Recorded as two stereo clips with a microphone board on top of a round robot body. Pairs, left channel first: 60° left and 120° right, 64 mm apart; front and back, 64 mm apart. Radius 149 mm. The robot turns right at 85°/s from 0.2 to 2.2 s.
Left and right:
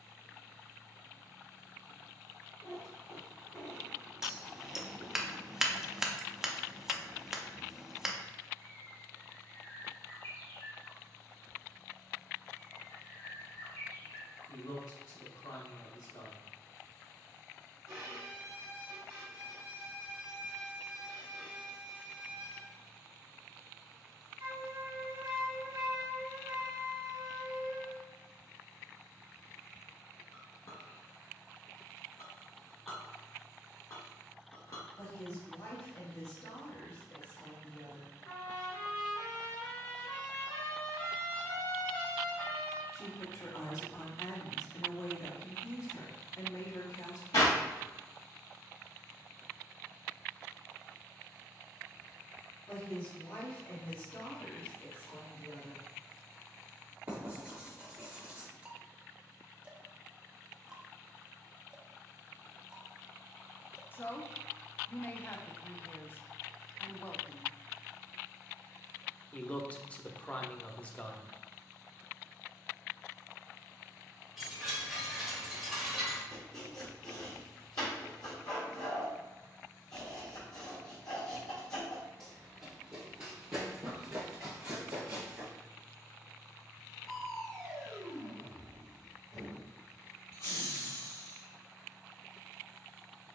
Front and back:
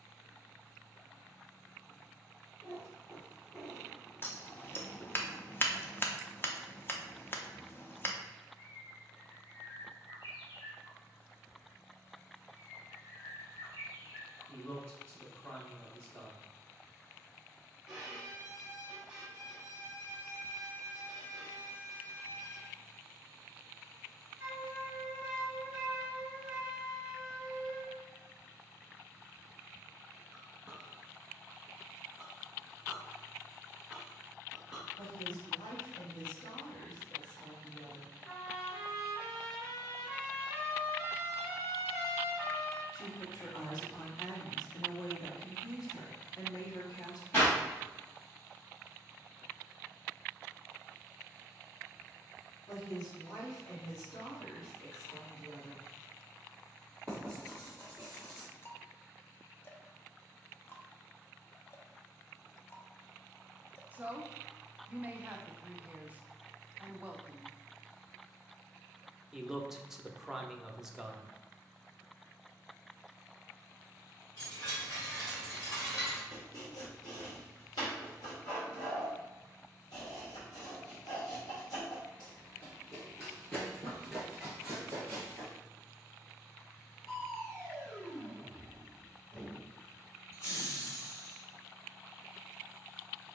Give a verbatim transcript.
We looked to the priming of the sky. But his wife and his daughters exclaimed the other. She fixed her eyes upon Agnes in a way that confused her and made her cast her. But his wife and his daughters exclaimed the other. So, you may have the three hairs, and welcome. He looked to the priming of his gun.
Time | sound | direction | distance
2.6 | a cat meowing | 65° left | 0.5 m
4.2 | scissors | 40° right | 0.7 m
8.6 | a bird | 25° left | 2.0 m
14.5 | a man speaking | 65° left | 1.8 m
17.9 | a violin | 100° right | 1.3 m
24.4 | a flute | 105° right | 1.4 m
30.3 | a clink | 95° left | 0.9 m
35.0 | a woman speaking | 15° left | 1.1 m
38.2 | a trumpet | 60° left | 0.9 m
42.9 | a woman speaking | 25° left | 1.1 m
47.3 | a clap | 55° left | 1.9 m
52.7 | a woman speaking | 15° left | 1.8 m
57.1 | writing | 65° right | 1.6 m
58.6 | ticking | 50° right | 0.7 m
63.9 | a woman speaking | 115° left | 0.7 m
69.3 | a man speaking | 105° left | 0.7 m
74.4 | a chime | 35° right | 1.4 m
76.3 | chopping | 25° left | 0.7 m
82.2 | running footsteps | 20° right | 1.4 m
87.1 | crushing | 20° right | 1.4 m
90.3 | laughter | 35° left | 1.7 m